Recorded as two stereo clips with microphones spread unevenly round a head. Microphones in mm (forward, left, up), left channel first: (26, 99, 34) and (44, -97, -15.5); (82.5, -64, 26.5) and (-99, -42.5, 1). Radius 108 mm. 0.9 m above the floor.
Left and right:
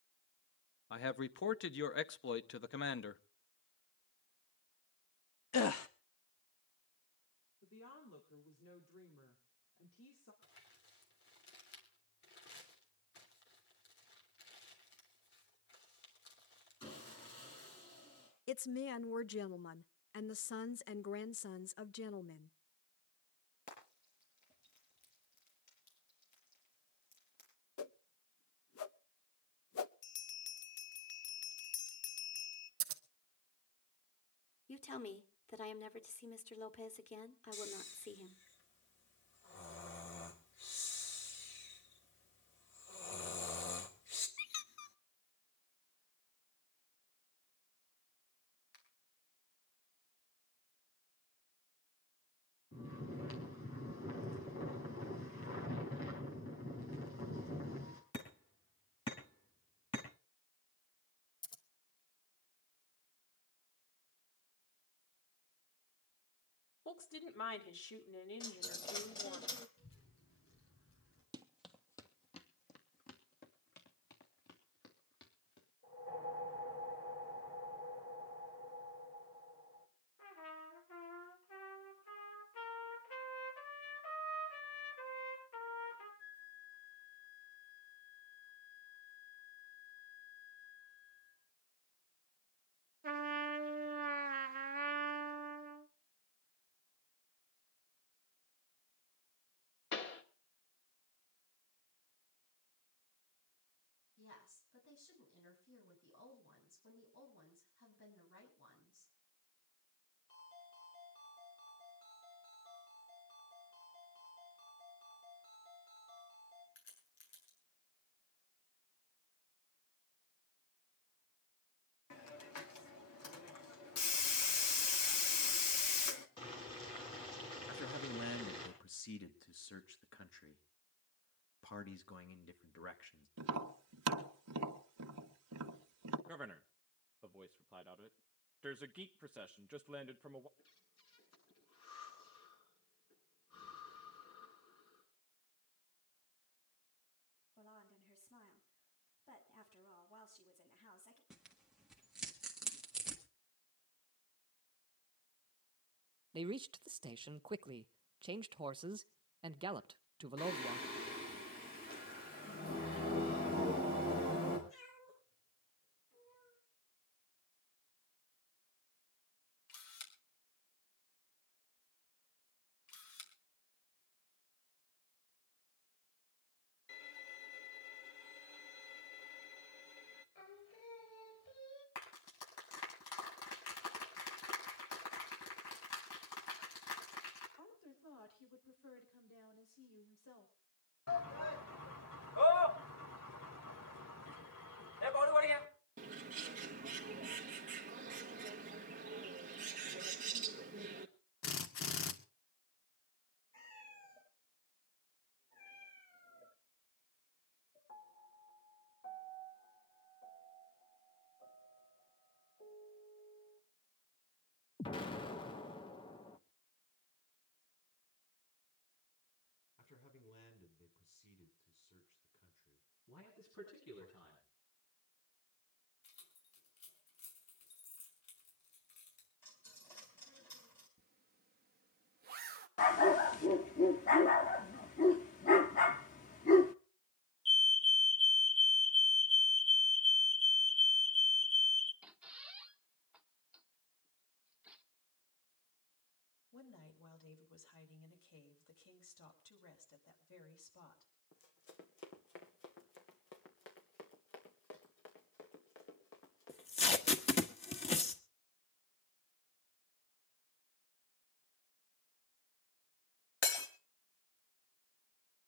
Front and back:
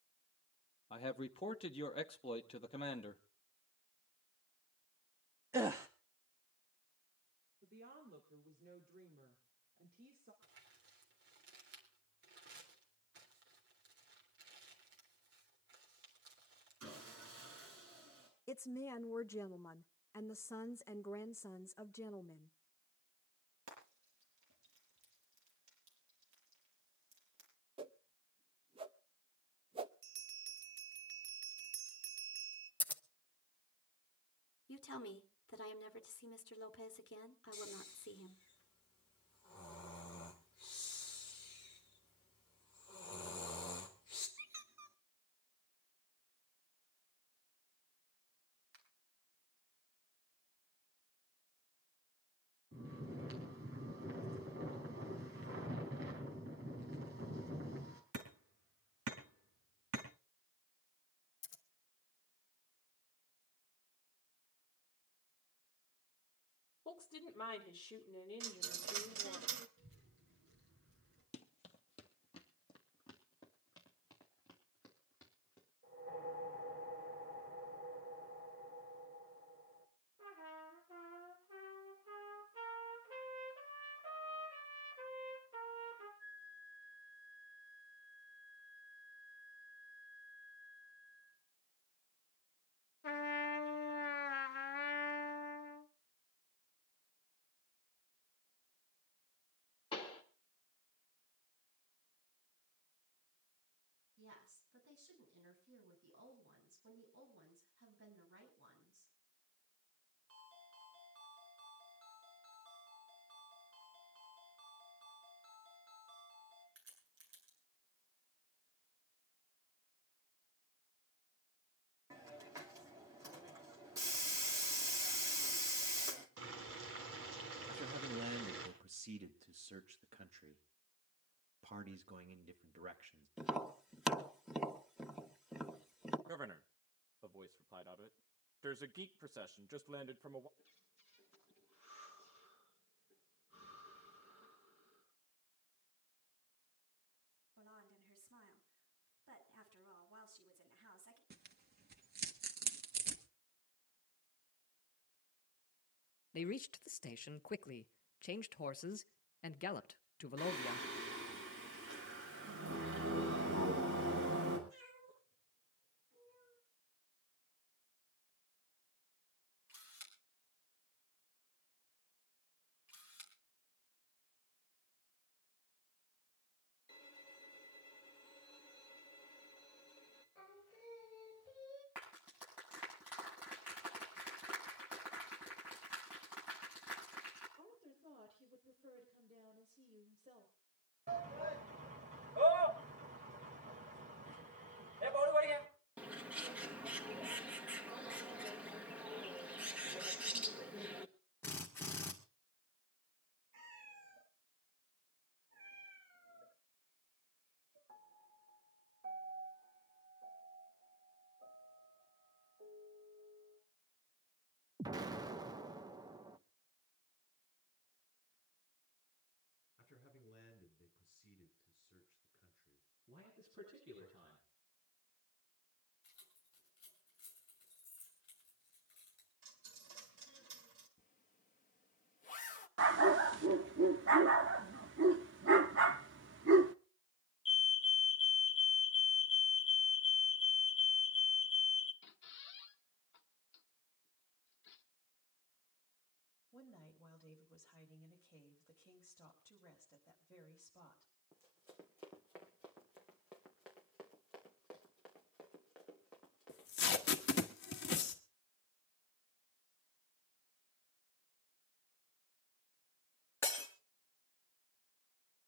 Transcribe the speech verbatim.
I have reported your exploit to the commander. Ugh. The onlooker was no dreamer, and he saw... Its men were gentlemen, and the sons and grandsons of gentlemen. You tell me that I am never to see Mister Lopez again. I will not see him. Folks didn't mind his shooting an engine or two once. Yes, but they shouldn't interfere with the old ones when the old ones have been the right ones. After having landed, they proceeded to search the country. Parties going in different directions. Governor, a voice replied out of it. There's a geek procession just landed from a... Roland and her smile. But after all, while she was in the house, I could... They reached the station quickly, changed horses, and galloped to Volovia. He would prefer to come down and see you himself. Oh! Hey, body, what again? After having landed, they proceeded to search the country. Why at this particular time? One night, while David was hiding in a cave, the king stopped to rest at that very spot.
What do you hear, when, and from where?
0.9 s a man speaking: 60° left, 0.8 m
5.5 s a gasp: 100° left, 1.2 m
7.6 s a woman speaking: 130° left, 2.5 m
10.4 s crumpling: 140° left, 3.5 m
16.8 s sawing: 165° left, 7.5 m
18.5 s a woman speaking: 75° left, 0.5 m
23.7 s frying: 145° left, 7 m
27.8 s a whoosh: 120° left, 0.6 m
30.0 s a bell: 125° left, 0.5 m
32.8 s scissors: 90° right, 1.0 m
34.7 s a woman speaking: 35° left, 1.8 m
37.5 s snoring: 65° left, 2.5 m
44.4 s a squeak: 90° left, 0.6 m
48.7 s a finger snap: 140° left, 4.5 m
52.7 s snoring: 130° left, 4 m
58.1 s hammering: 160° left, 4 m
61.4 s scissors: 20° left, 1.1 m
66.8 s a woman speaking: 65° left, 3 m
68.4 s a dropped coin: 160° left, 1.3 m
69.8 s a child speaking: 130° left, 6.5 m
71.3 s running footsteps: 5° right, 1.1 m; by 75.7 s 70° left, 5.5 m
75.8 s a whoosh: 135° left, 4.5 m
80.2 s a trumpet: 100° left, 5.5 m
86.2 s a flute: 85° left, 4 m
93.0 s a trumpet: 35° right, 1.0 m
99.9 s a pop: 65° left, 2.5 m
104.2 s a woman speaking: 135° left, 7 m
110.3 s a ringtone: 165° left, 9 m
116.8 s a crack: 135° left, 7.5 m
122.1 s a hiss: 100° left, 2.5 m
126.4 s boiling: 165° left, 5 m
127.7 s a man speaking: 130° left, 1.6 m
133.4 s tapping: 95° right, 1.5 m
136.3 s a man speaking: 140° right, 0.8 m
140.6 s breathing: 90° left, 9 m
147.6 s a woman speaking: 155° left, 6 m
151.3 s tearing paper: 165° right, 1.6 m
156.3 s a man speaking: 45° right, 0.6 m
160.4 s singing: 150° left, 5 m
164.7 s a cat meowing: 115° left, 10 m
169.7 s a camera shutter: 95° left, 4 m
172.9 s a camera shutter: 90° left, 4 m
176.9 s a violin: 65° left, 1.6 m
180.3 s singing: 70° left, 4.5 m
181.9 s a clap: 90° left, 7.5 m
187.6 s a woman speaking: 105° left, 4 m
191.1 s a shout: 115° left, 3.5 m
196.0 s a bird: 110° right, 1.4 m
201.4 s a drill: 75° left, 1.9 m
203.5 s a cat meowing: 170° left, 7.5 m
207.9 s a piano: 135° left, 2.5 m
214.8 s an explosion: 165° left, 0.9 m
219.8 s a man speaking: 45° left, 3.5 m
223.1 s a man speaking: 110° left, 9 m
226.0 s keys jangling: 60° left, 5.5 m
229.4 s a dropped coin: 175° left, 3.5 m
231.0 s a zipper: 55° right, 0.9 m
232.8 s a dog barking: 135° left, 0.6 m
237.4 s a fire alarm: 30° right, 1.3 m
242.0 s a squeak: 5° left, 0.8 m
246.5 s a woman speaking: 75° left, 5 m
251.3 s running footsteps: 95° left, 2 m; by 257.4 s 80° left, 5.5 m
256.5 s tape being pulled: 30° left, 1.4 m
263.4 s breaking glass: 70° left, 4 m